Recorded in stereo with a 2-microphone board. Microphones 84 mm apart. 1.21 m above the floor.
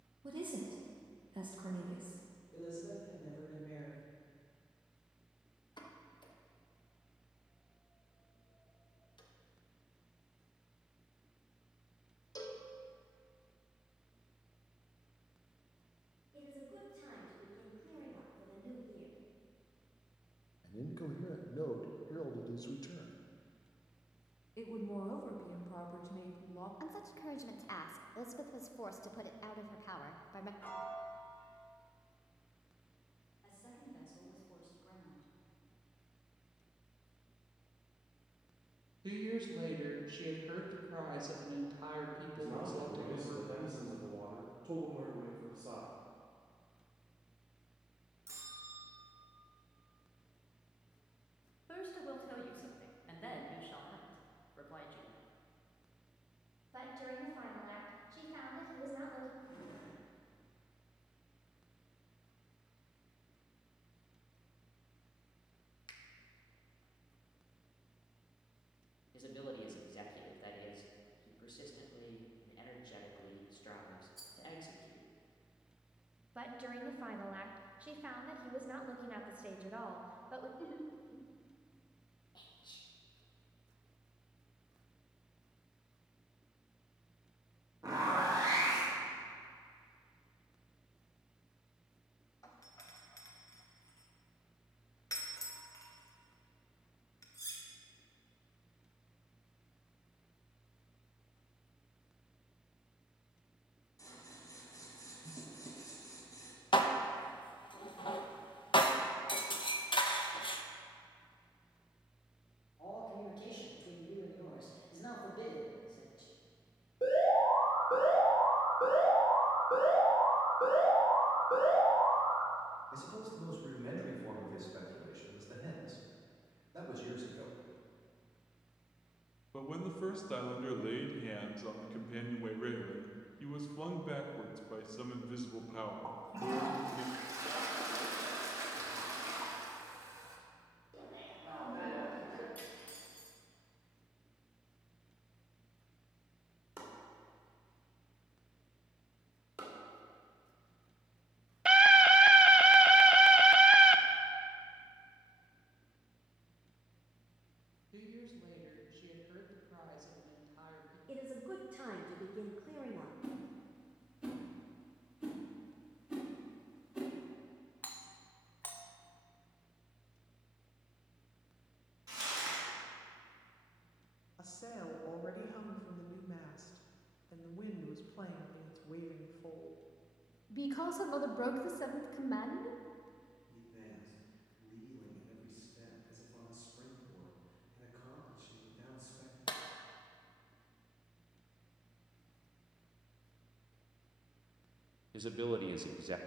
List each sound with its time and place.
0.2 s a woman speaking: 75° right (ahead or behind), 1.0 m
2.5 s a woman speaking: 30° left (ahead or behind), 3.5 m
5.8 s a pop: 65° left (ahead or behind), 1.0 m
12.3 s a cowbell: 45° left (ahead or behind), 0.9 m
16.3 s a woman speaking: 40° right (ahead or behind), 3.5 m
20.6 s a man speaking: 50° left (ahead or behind), 0.9 m
24.6 s a woman speaking: 35° left (ahead or behind), 1.1 m
26.8 s a woman speaking: 40° left (ahead or behind), 0.6 m
30.6 s a piano: 20° left (ahead or behind), 0.9 m
33.4 s a woman speaking: 30° left (ahead or behind), 4 m
39.0 s a woman speaking: 60° right (ahead or behind), 1.6 m
42.4 s a man speaking: 55° right (ahead or behind), 1.3 m
48.3 s a bell: 35° right (ahead or behind), 0.8 m
51.7 s a woman speaking: 20° left (ahead or behind), 1.5 m
56.7 s a woman speaking: 45° right (ahead or behind), 3 m
59.4 s a drawer: 65° left (ahead or behind), 2 m
65.9 s a finger snap: 70° left (ahead or behind), 0.8 m
69.1 s a man speaking: 65° left (ahead or behind), 1.4 m
74.2 s a rattle: centre (ahead or behind), 1.8 m
76.3 s a woman speaking: 15° right (ahead or behind), 1.1 m
80.6 s laughter: 20° left (ahead or behind), 0.9 m
82.3 s whispering: 60° left (ahead or behind), 1.0 m
87.8 s a zipper: 45° right (ahead or behind), 1.9 m
92.4 s a doorbell: 40° left (ahead or behind), 1.0 m
97.3 s cutlery clinking: 50° left (ahead or behind), 1.9 m
104.0 s scissors: 45° left (ahead or behind), 1.6 m
106.7 s dishes clattering: 80° left, 0.6 m
112.8 s a man speaking: 85° left, 2.5 m
117.0 s an alarm: 70° left (ahead or behind), 3 m
122.9 s a man speaking: 50° right (ahead or behind), 2.5 m
129.5 s a man speaking: 10° left (ahead or behind), 0.9 m
136.0 s a toilet flushing: 40° right (ahead or behind), 1.3 m
140.9 s laughter: 45° right (ahead or behind), 3 m
142.6 s cutlery clinking: 20° left (ahead or behind), 1.3 m
146.8 s chopping: 25° right (ahead or behind), 2.5 m
151.7 s a scream: 10° right (ahead or behind), 0.6 m
157.9 s a woman speaking: 55° right (ahead or behind), 1.3 m
161.1 s a woman speaking: 15° right (ahead or behind), 0.8 m
163.2 s a whoosh: 10° right (ahead or behind), 2.0 m
167.8 s a doorbell: 20° left (ahead or behind), 0.6 m
172.1 s crumpling: 45° right (ahead or behind), 4 m
174.4 s a woman speaking: 45° left (ahead or behind), 1.0 m
180.5 s a woman speaking: 45° left (ahead or behind), 0.8 m
183.5 s a man speaking: 35° right (ahead or behind), 3.5 m
189.5 s a clap: 70° left (ahead or behind), 0.6 m
195.1 s a man speaking: 70° right (ahead or behind), 0.6 m